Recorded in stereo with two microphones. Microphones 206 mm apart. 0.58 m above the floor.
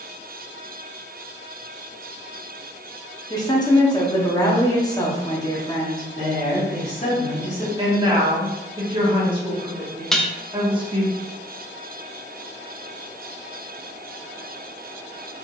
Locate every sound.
3.3 s a woman speaking: 20° left (ahead or behind), 1.0 m
6.1 s a woman speaking: 35° left (ahead or behind), 1.6 m
7.8 s a woman speaking: 25° right (ahead or behind), 1.0 m
10.1 s dishes clattering: 5° left (ahead or behind), 0.5 m